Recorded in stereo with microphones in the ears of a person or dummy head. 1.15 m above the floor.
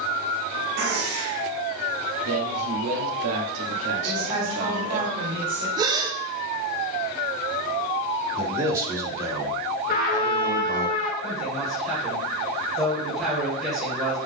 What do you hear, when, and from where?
0.8 s a gunshot: 60° right (ahead or behind), 1.9 m
2.2 s a man speaking: 85° right, 1.6 m
4.0 s a woman speaking: 25° right (ahead or behind), 3.5 m
5.8 s a gasp: 20° right (ahead or behind), 0.5 m
8.4 s a man speaking: 20° right (ahead or behind), 2 m
9.9 s a trumpet: 45° left (ahead or behind), 1.5 m
11.2 s a man speaking: centre (ahead or behind), 3 m